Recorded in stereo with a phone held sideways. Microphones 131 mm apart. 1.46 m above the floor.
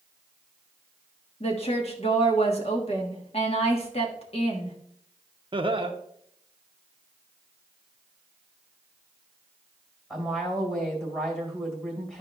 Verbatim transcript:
The church door was open, and I stepped in. A mile away, the rider who had ridden past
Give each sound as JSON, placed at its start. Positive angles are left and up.
{"t": 1.4, "sound": "a woman speaking", "side_deg": 50, "distance_m": 1.4}
{"t": 5.5, "sound": "laughter", "side_deg": -40, "distance_m": 0.9}
{"t": 10.1, "sound": "a woman speaking", "side_deg": 0, "distance_m": 2.0}